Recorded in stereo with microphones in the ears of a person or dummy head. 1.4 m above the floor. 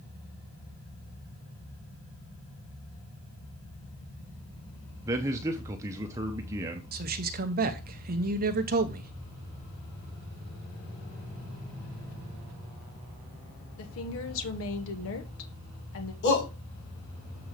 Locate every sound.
5.0 s a man speaking: 15° right (ahead or behind), 0.7 m
6.9 s a man speaking: 45° right (ahead or behind), 1.0 m
13.8 s a woman speaking: 75° left (ahead or behind), 1.0 m
16.2 s a shout: 65° left (ahead or behind), 4 m